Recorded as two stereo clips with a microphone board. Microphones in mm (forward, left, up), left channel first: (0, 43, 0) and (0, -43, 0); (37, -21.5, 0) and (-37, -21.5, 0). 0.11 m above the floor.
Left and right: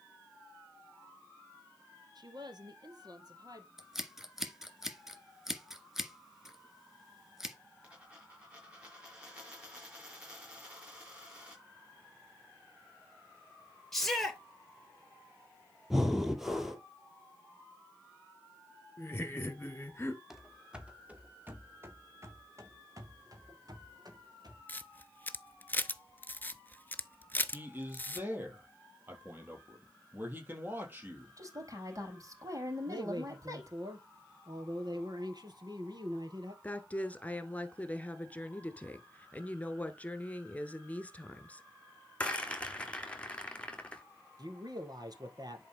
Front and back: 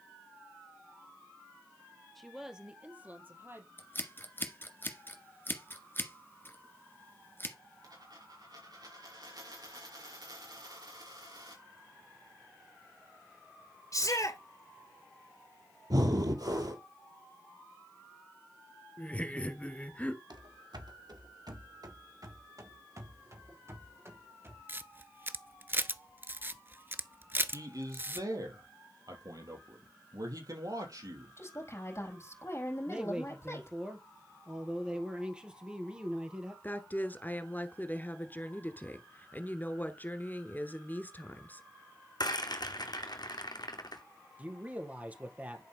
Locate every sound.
2.1 s a woman speaking: 85° right, 1.9 m; by 3.7 s 125° right, 3 m
3.8 s scissors: 10° right, 1.8 m
7.8 s a dropped coin: 165° right, 5.5 m
13.9 s a shout: 5° left, 2.5 m
15.9 s breathing: 175° right, 2 m
19.0 s laughter: 55° left, 1.3 m
20.3 s running footsteps: 175° right, 2 m; by 24.6 s 125° right, 3.5 m
24.7 s a camera shutter: 140° left, 0.7 m
27.5 s a man speaking: 155° right, 3.5 m
31.4 s a woman speaking: 50° right, 4 m
32.9 s a man speaking: 105° right, 3 m
36.6 s a woman speaking: 35° left, 1.3 m
42.2 s a rattle: 15° left, 1.2 m
44.4 s a man speaking: 110° right, 2.5 m